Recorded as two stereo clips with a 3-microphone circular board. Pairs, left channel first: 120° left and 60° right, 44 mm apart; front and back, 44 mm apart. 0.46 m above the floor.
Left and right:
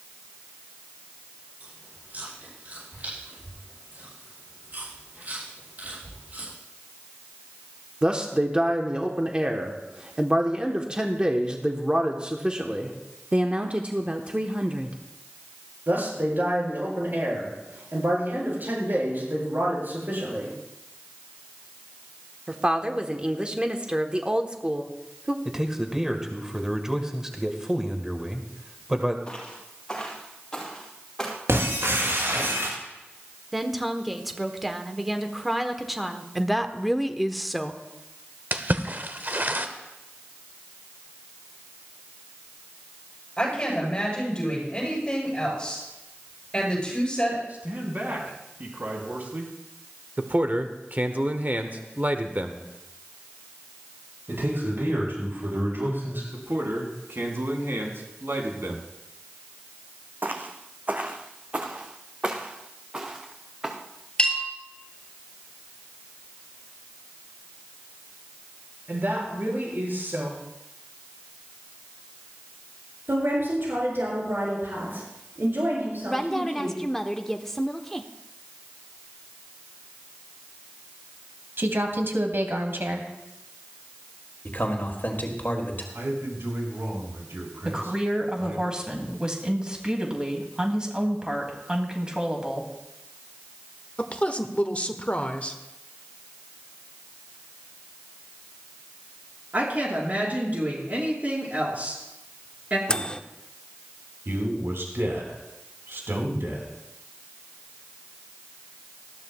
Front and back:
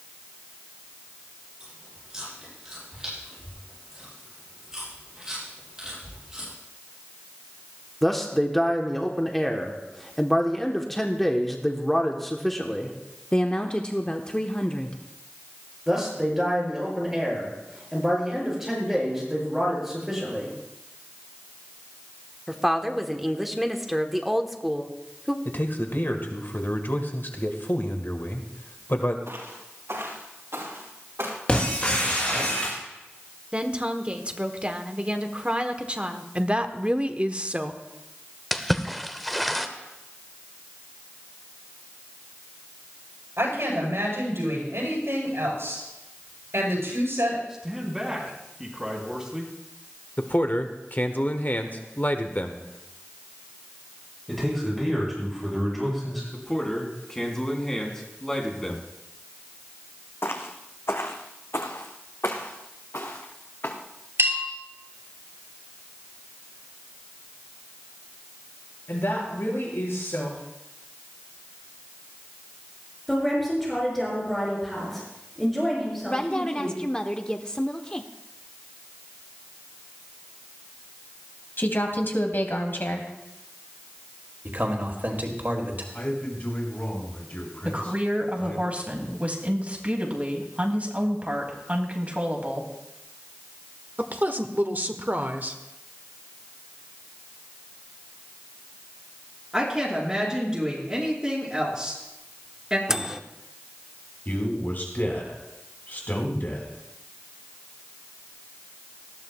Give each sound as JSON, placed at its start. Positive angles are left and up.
{"t": 1.6, "sound": "chewing", "azimuth_deg": -105, "distance_m": 9.5}
{"t": 8.0, "sound": "a man speaking", "azimuth_deg": -85, "distance_m": 1.2}
{"t": 13.3, "sound": "a woman speaking", "azimuth_deg": -45, "distance_m": 0.8}
{"t": 15.9, "sound": "a man speaking", "azimuth_deg": -100, "distance_m": 7.5}
{"t": 22.5, "sound": "a woman speaking", "azimuth_deg": -95, "distance_m": 1.2}
{"t": 25.4, "sound": "a man speaking", "azimuth_deg": 20, "distance_m": 1.7}
{"t": 29.3, "sound": "footsteps", "azimuth_deg": -170, "distance_m": 4.5}
{"t": 31.5, "sound": "breaking glass", "azimuth_deg": -65, "distance_m": 7.5}
{"t": 33.5, "sound": "a woman speaking", "azimuth_deg": -145, "distance_m": 1.2}
{"t": 36.4, "sound": "a woman speaking", "azimuth_deg": -150, "distance_m": 0.8}
{"t": 38.5, "sound": "a splash", "azimuth_deg": -90, "distance_m": 1.0}
{"t": 43.4, "sound": "a woman speaking", "azimuth_deg": -170, "distance_m": 8.0}
{"t": 47.5, "sound": "a man speaking", "azimuth_deg": -105, "distance_m": 3.5}
{"t": 50.2, "sound": "a man speaking", "azimuth_deg": -30, "distance_m": 1.1}
{"t": 54.3, "sound": "a man speaking", "azimuth_deg": -90, "distance_m": 9.0}
{"t": 56.3, "sound": "a man speaking", "azimuth_deg": -80, "distance_m": 4.0}
{"t": 60.2, "sound": "footsteps", "azimuth_deg": -20, "distance_m": 1.4}
{"t": 64.2, "sound": "a bell", "azimuth_deg": -170, "distance_m": 7.0}
{"t": 68.9, "sound": "a woman speaking", "azimuth_deg": -20, "distance_m": 7.5}
{"t": 73.1, "sound": "a woman speaking", "azimuth_deg": -90, "distance_m": 7.0}
{"t": 76.0, "sound": "a woman speaking", "azimuth_deg": 50, "distance_m": 0.8}
{"t": 81.6, "sound": "a woman speaking", "azimuth_deg": -35, "distance_m": 2.5}
{"t": 84.5, "sound": "a man speaking", "azimuth_deg": 150, "distance_m": 2.5}
{"t": 85.9, "sound": "a man speaking", "azimuth_deg": -60, "distance_m": 6.5}
{"t": 87.7, "sound": "a woman speaking", "azimuth_deg": -130, "distance_m": 3.0}
{"t": 94.0, "sound": "a woman speaking", "azimuth_deg": 165, "distance_m": 1.0}
{"t": 99.5, "sound": "a woman speaking", "azimuth_deg": -110, "distance_m": 5.5}
{"t": 102.9, "sound": "a microwave", "azimuth_deg": 125, "distance_m": 0.6}
{"t": 104.2, "sound": "a man speaking", "azimuth_deg": -40, "distance_m": 4.5}